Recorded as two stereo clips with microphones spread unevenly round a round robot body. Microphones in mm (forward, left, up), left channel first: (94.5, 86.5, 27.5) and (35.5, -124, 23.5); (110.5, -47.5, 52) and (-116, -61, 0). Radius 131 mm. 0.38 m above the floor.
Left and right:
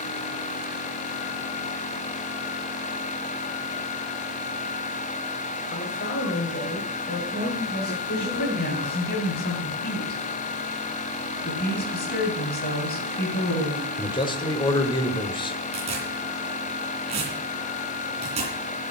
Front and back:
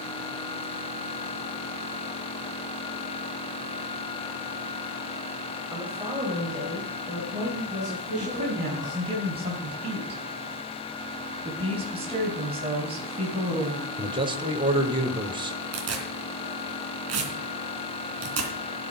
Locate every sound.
5.7 s a woman speaking: 105° left, 2.5 m; by 9.0 s 130° left, 5 m
8.2 s a woman speaking: 125° left, 3 m
14.0 s a man speaking: 135° left, 1.4 m
15.7 s tearing paper: 175° right, 2.5 m